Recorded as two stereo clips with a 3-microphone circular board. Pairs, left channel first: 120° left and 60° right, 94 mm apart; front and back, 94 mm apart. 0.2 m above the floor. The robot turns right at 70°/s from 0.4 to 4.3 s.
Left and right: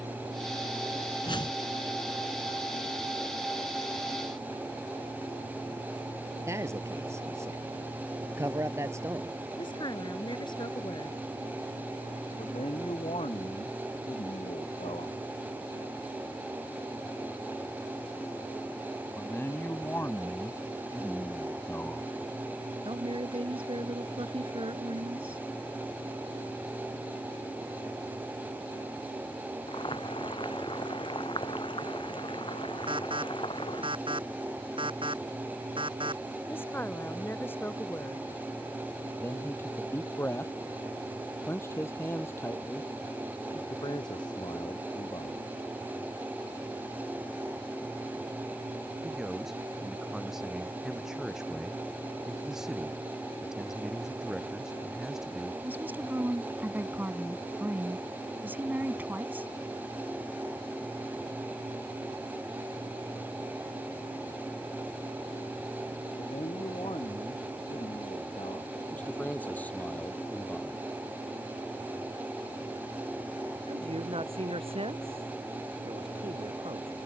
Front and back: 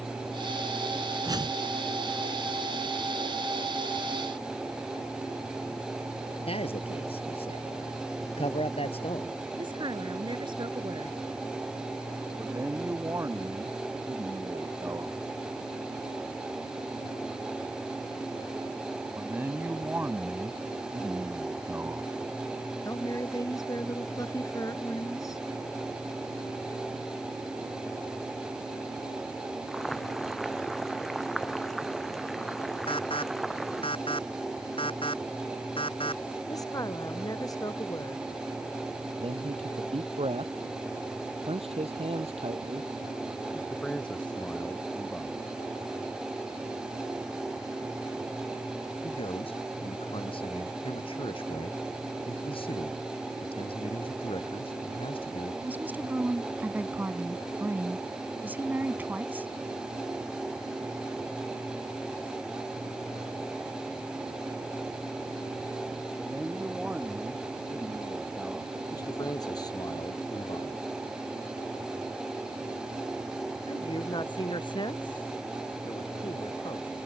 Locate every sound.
1.2 s a whoosh: 135° left; by 1.6 s 160° left
6.5 s a man speaking: straight ahead
9.6 s a woman speaking: 150° left
12.4 s a man speaking: 120° left
19.2 s a man speaking: 140° left
22.9 s a woman speaking: 50° right
29.7 s boiling: 90° left
32.9 s an alarm: 30° right
36.5 s a woman speaking: 55° left
39.2 s a man speaking: 175° right
43.5 s a man speaking: 80° left
49.0 s a man speaking: 25° left
55.6 s a woman speaking: 120° right
66.2 s a man speaking: 100° left
68.9 s a man speaking: 45° left
73.7 s a man speaking: 40° right